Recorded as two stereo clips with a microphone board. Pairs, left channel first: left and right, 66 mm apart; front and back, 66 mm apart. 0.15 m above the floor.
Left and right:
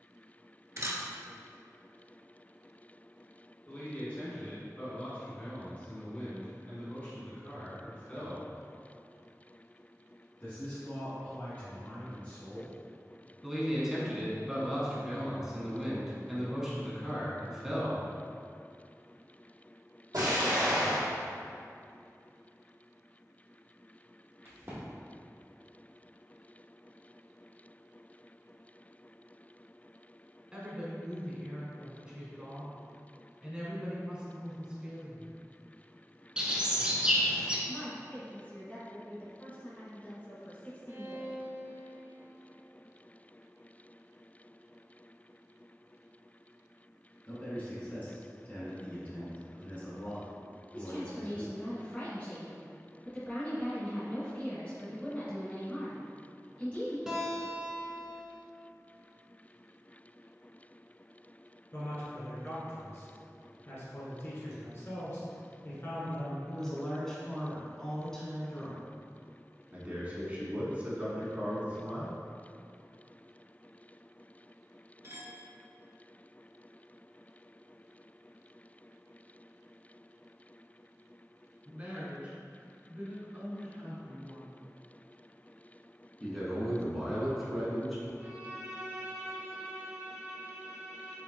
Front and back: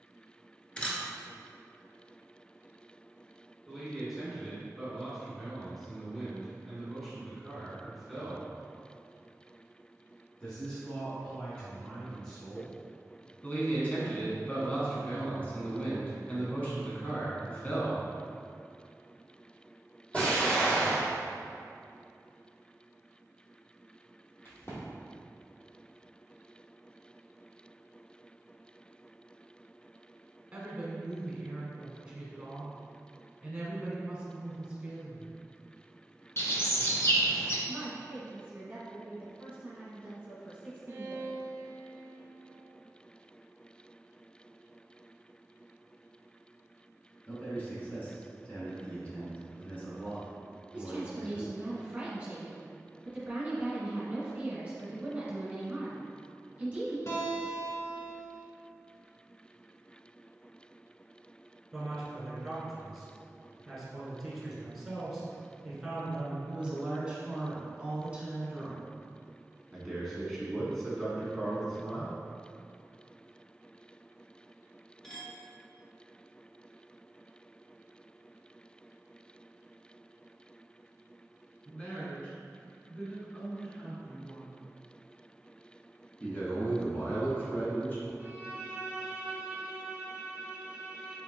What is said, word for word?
The lady attempted it, but lost her balance in the wind and the motion of the car and fell. Does this law apply to mind and soul? The lady attempted it, but lost her balance in the wind and the motion of the car and fell. Everybody knew the airport when she had gone, and everybody must have been scared. My faith, monsieur, that will be the first time I have done so for sixteen days. Not every success is to end with the attempt, even as a law. His Lord transformation rather frightened Jacob, but the brownie bade him have no fears, for he would not do him any harm. Indeed he... Go much for their doctrines. As for the teachers themselves, he found them... He was a large farmer, all the time drunk. I dare say she would, said Doctor Carr with a smile. Marriage had been an unhappy one. He had only the violet thread of a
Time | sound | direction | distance
0.8 | a camera shutter | 70° right | 0.8 m
3.7 | a man speaking | 85° left | 1.4 m
10.4 | a man speaking | 65° left | 1.5 m
13.4 | a man speaking | 10° right | 1.1 m
20.1 | an explosion | 70° right | 1.5 m
24.4 | a crack | 40° right | 1.9 m
30.5 | a woman speaking | 140° right | 1.0 m
36.4 | a bird | 20° right | 0.7 m
37.7 | a woman speaking | 130° left | 1.5 m
40.9 | a violin | 125° right | 0.6 m
47.3 | a man speaking | 45° left | 1.5 m
50.7 | a woman speaking | 135° left | 1.6 m
57.1 | a guitar | 10° right | 0.9 m
61.7 | a man speaking | 100° left | 1.4 m
66.5 | a woman speaking | 150° left | 1.1 m
69.7 | a man speaking | 80° right | 1.3 m
75.0 | a clink | 80° right | 1.2 m
81.7 | a woman speaking | 50° right | 1.3 m
86.2 | a man speaking | straight ahead | 1.5 m
88.2 | a violin | 135° right | 1.2 m